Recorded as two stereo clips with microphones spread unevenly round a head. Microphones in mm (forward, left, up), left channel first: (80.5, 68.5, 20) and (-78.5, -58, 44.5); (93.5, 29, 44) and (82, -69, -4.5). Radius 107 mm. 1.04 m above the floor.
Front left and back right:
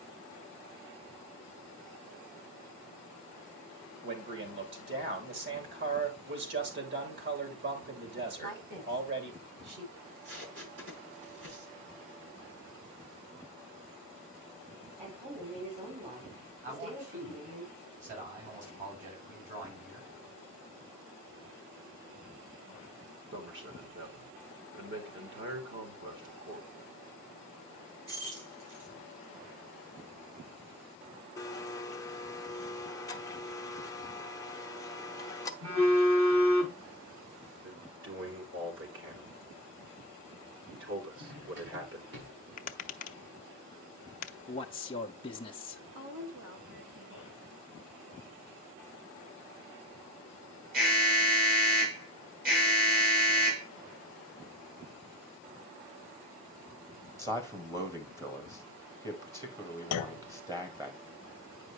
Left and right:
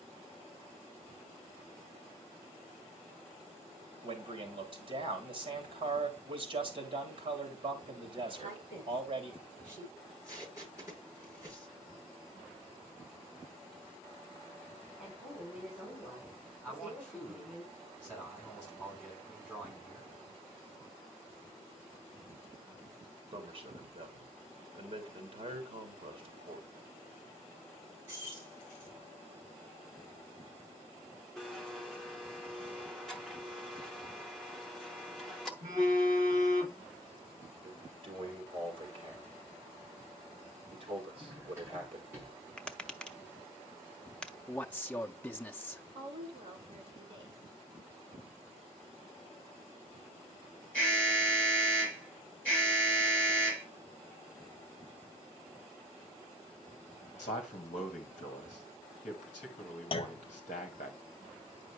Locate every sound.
4.0 s a man speaking: 105° right, 3 m
8.4 s a woman speaking: straight behind, 7.5 m
9.9 s tape being pulled: 175° right, 7.5 m
15.0 s a woman speaking: 160° left, 4 m
16.6 s a man speaking: 165° left, 7.5 m
23.3 s a man speaking: 105° right, 3 m
28.1 s keys jangling: 175° right, 3.5 m
31.4 s a blender: 110° left, 0.7 m
35.6 s a phone buzzing: 170° right, 6.5 m
37.6 s a man speaking: 115° right, 3.5 m
41.2 s cutlery clinking: straight behind, 4.5 m
42.6 s tapping: 70° left, 0.5 m
44.5 s a man speaking: 15° right, 0.7 m
46.0 s a woman speaking: 120° right, 1.9 m
50.7 s an alarm: 170° left, 5.5 m
57.2 s a man speaking: 145° left, 1.6 m
59.9 s a clunk: 55° left, 0.6 m